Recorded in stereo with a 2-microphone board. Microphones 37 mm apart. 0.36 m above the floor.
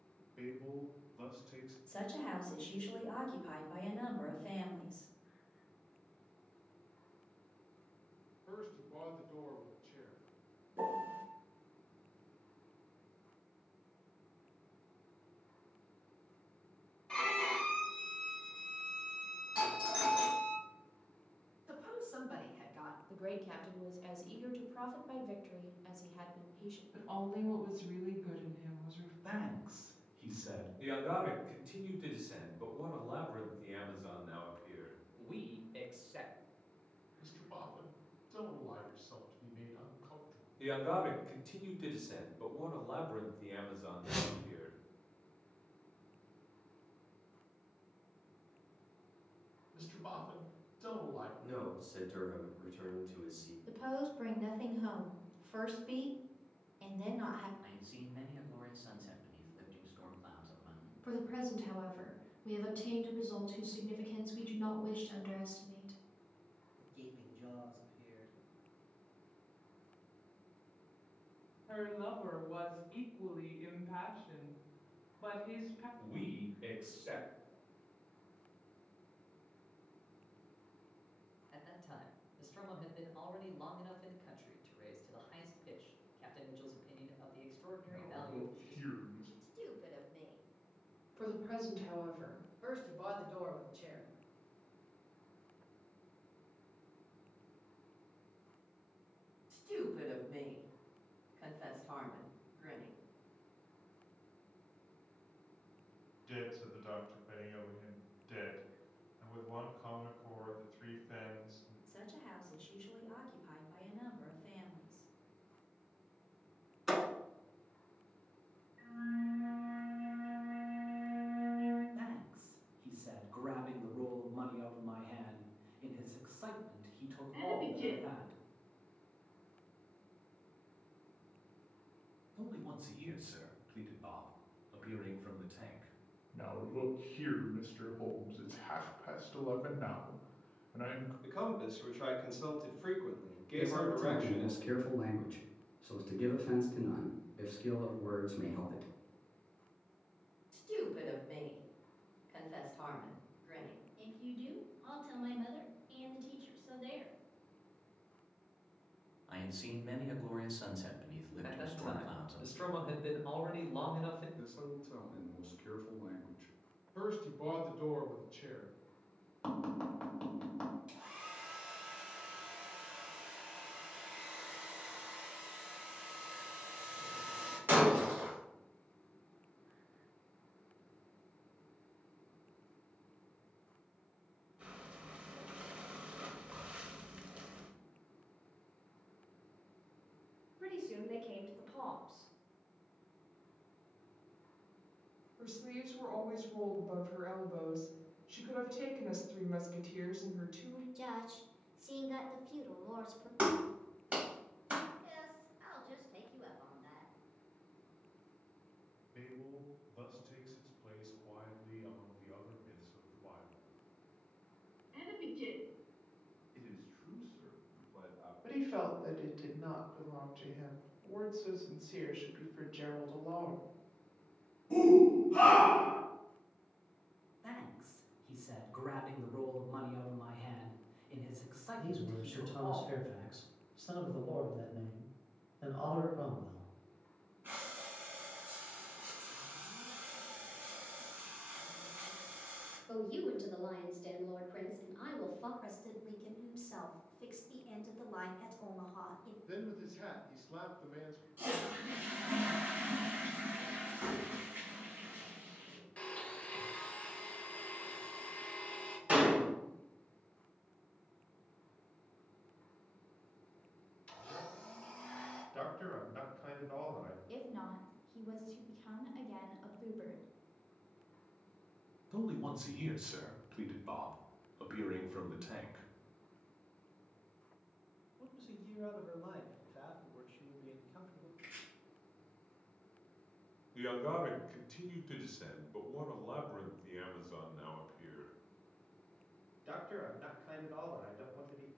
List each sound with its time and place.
0.4 s a man speaking: 15° right (ahead or behind), 1.2 m
1.9 s a woman speaking: 20° left (ahead or behind), 1.4 m
8.5 s a man speaking: 20° left (ahead or behind), 1.5 m
10.8 s a piano: 70° right (ahead or behind), 0.5 m
17.1 s a violin: 20° left (ahead or behind), 1.4 m
19.6 s a doorbell: 40° right (ahead or behind), 1.9 m
21.7 s a woman speaking: 40° right (ahead or behind), 2 m
23.1 s a woman speaking: 5° left (ahead or behind), 1.0 m
26.9 s a woman speaking: 30° right (ahead or behind), 1.8 m
29.2 s a man speaking: 25° right (ahead or behind), 1.3 m
30.8 s a man speaking: 25° right (ahead or behind), 1.4 m
35.2 s a man speaking: 20° right (ahead or behind), 0.9 m
37.2 s a man speaking: 10° left (ahead or behind), 1.8 m
40.6 s a man speaking: 15° left (ahead or behind), 1.2 m
44.0 s a whoosh: 10° left (ahead or behind), 1.4 m
49.7 s a man speaking: 25° left (ahead or behind), 1.6 m
51.4 s a man speaking: 5° right (ahead or behind), 1.7 m
53.7 s a woman speaking: 30° right (ahead or behind), 1.0 m
57.6 s a man speaking: 50° right (ahead or behind), 1.3 m
61.0 s a woman speaking: 40° left (ahead or behind), 1.2 m
66.8 s a man speaking: 60° right (ahead or behind), 1.9 m
71.7 s a woman speaking: 25° left (ahead or behind), 1.2 m
76.0 s a man speaking: 30° right (ahead or behind), 1.6 m
81.5 s a man speaking: 10° left (ahead or behind), 1.2 m
87.9 s a man speaking: 40° left (ahead or behind), 1.9 m
89.4 s a woman speaking: 5° left (ahead or behind), 1.1 m
91.2 s a woman speaking: 5° right (ahead or behind), 1.6 m
92.6 s a man speaking: 15° right (ahead or behind), 0.9 m
99.5 s a woman speaking: 50° right (ahead or behind), 2 m
106.3 s a man speaking: centre (ahead or behind), 1.7 m
111.9 s a woman speaking: 25° left (ahead or behind), 0.9 m
116.9 s a thud: 5° right (ahead or behind), 0.9 m
118.8 s a flute: 35° right (ahead or behind), 2 m
122.0 s a man speaking: 50° right (ahead or behind), 1.3 m
127.3 s a woman speaking: 30° right (ahead or behind), 2.0 m
132.3 s a man speaking: 45° right (ahead or behind), 1.6 m
136.3 s a man speaking: 50° left (ahead or behind), 1.3 m
141.2 s a man speaking: 10° left (ahead or behind), 1.2 m
143.6 s a man speaking: 30° left (ahead or behind), 1.2 m
150.5 s a woman speaking: 30° left (ahead or behind), 1.4 m
154.0 s a woman speaking: 30° right (ahead or behind), 1.1 m
159.3 s a man speaking: 10° right (ahead or behind), 0.8 m
161.4 s a man speaking: 35° left (ahead or behind), 1.0 m
164.4 s a man speaking: 30° left (ahead or behind), 0.9 m
166.9 s a man speaking: 25° left (ahead or behind), 1.3 m
169.4 s tapping: 20° left (ahead or behind), 1.1 m
170.9 s a hair dryer: 35° right (ahead or behind), 1.4 m
177.7 s breaking glass: 75° right (ahead or behind), 1.8 m
184.6 s breathing: 35° right (ahead or behind), 0.6 m
190.6 s a woman speaking: 20° right (ahead or behind), 0.9 m
195.4 s a woman speaking: 25° right (ahead or behind), 1.7 m
200.9 s a woman speaking: 15° right (ahead or behind), 0.8 m
203.4 s a clap: 45° right (ahead or behind), 1.4 m
205.0 s a woman speaking: 45° right (ahead or behind), 1.3 m
209.1 s a man speaking: 5° left (ahead or behind), 1.7 m
214.9 s a woman speaking: 25° right (ahead or behind), 1.1 m
216.5 s a man speaking: 25° right (ahead or behind), 1.8 m
218.4 s a woman speaking: 15° right (ahead or behind), 1.7 m
224.7 s a shout: 30° left (ahead or behind), 1.4 m
227.4 s a man speaking: centre (ahead or behind), 1.5 m
231.8 s a man speaking: 15° left (ahead or behind), 1.6 m
237.4 s breathing: 70° right (ahead or behind), 1.5 m
242.9 s a woman speaking: 30° left (ahead or behind), 1.1 m
245.6 s a woman speaking: 30° left (ahead or behind), 1.2 m
249.5 s a man speaking: 15° right (ahead or behind), 0.9 m
251.4 s a toilet flushing: 75° right (ahead or behind), 1.3 m
256.0 s a blender: 40° left (ahead or behind), 0.5 m
259.1 s a door slam: 40° right (ahead or behind), 1.2 m
264.1 s a blender: 35° left (ahead or behind), 1.3 m
265.5 s a man speaking: centre (ahead or behind), 1.6 m
267.3 s a woman speaking: 5° left (ahead or behind), 0.9 m
272.1 s a man speaking: 20° right (ahead or behind), 0.9 m
278.2 s a man speaking: 10° left (ahead or behind), 1.0 m
281.4 s chopping: 55° right (ahead or behind), 2 m
283.7 s a man speaking: 10° left (ahead or behind), 0.8 m
289.6 s a man speaking: 35° right (ahead or behind), 2 m